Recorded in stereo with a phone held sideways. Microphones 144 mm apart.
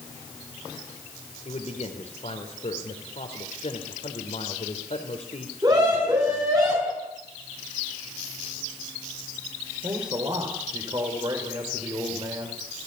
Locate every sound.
1.4 s a man speaking: 55° left (ahead or behind), 4.5 m
5.6 s a scream: 25° right (ahead or behind), 9 m
9.8 s a man speaking: 35° right (ahead or behind), 5.5 m